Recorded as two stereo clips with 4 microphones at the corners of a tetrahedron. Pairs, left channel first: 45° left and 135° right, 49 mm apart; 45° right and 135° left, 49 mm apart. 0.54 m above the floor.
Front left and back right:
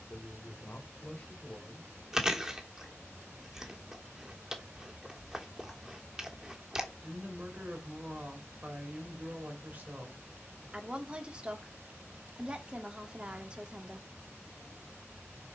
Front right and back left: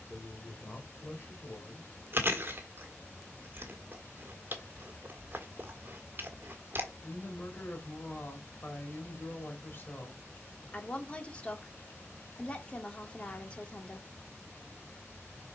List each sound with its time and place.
0.1 s a man speaking: 20° left, 1.2 m; by 1.9 s 30° right, 2.5 m
2.1 s chewing: 150° left, 1.5 m
7.0 s a woman speaking: 85° right, 3 m
10.7 s a woman speaking: 90° right, 1.4 m